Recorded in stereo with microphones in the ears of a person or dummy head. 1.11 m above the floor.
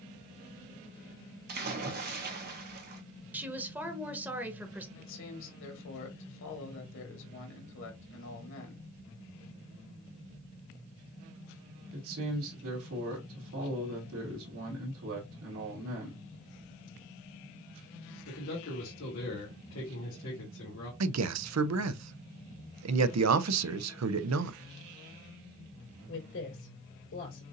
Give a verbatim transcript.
She was far more sorry for Priscilla. It seems, therefore, to follow that there is one intellect in all men. It seems, therefore, to follow that there is one intellect in all men. The conductor was still there, taking his tickets and grumbling. I gasped for breath, and yet the officers heard it not. With this, philosophy.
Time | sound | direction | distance
1.5 | a splash | 50° right (ahead or behind) | 0.9 m
3.3 | a woman speaking | 10° right (ahead or behind) | 1.0 m
5.0 | a man speaking | 65° left (ahead or behind) | 1.8 m
11.9 | a man speaking | 80° right | 2.5 m
18.3 | a man speaking | 65° left (ahead or behind) | 2.5 m
21.0 | a man speaking | 80° right | 0.5 m
26.1 | a woman speaking | 70° left (ahead or behind) | 3 m